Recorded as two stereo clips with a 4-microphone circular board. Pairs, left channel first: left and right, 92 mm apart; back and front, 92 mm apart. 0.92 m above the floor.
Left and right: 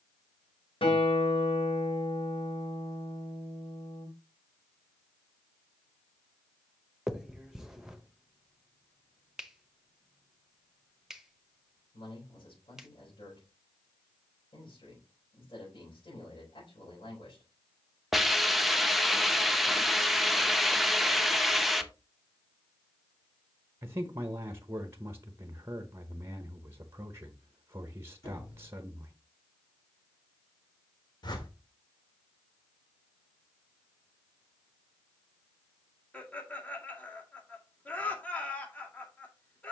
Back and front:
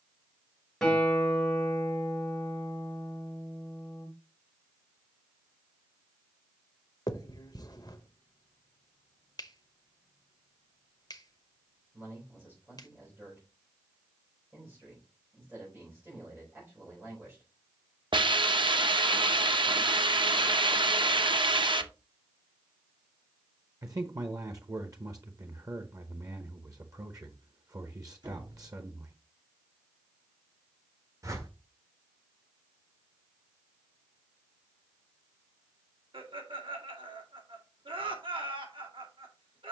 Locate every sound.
0.8 s a guitar: 90° left, 3.5 m
7.1 s a finger snap: 175° right, 0.8 m
11.9 s a man speaking: 65° left, 4 m
18.1 s a hiss: straight ahead, 0.7 m
23.8 s a man speaking: 35° right, 0.7 m
28.2 s a squeak: 40° left, 6 m
31.2 s a whoosh: 55° left, 1.5 m
36.1 s laughter: 15° left, 2.0 m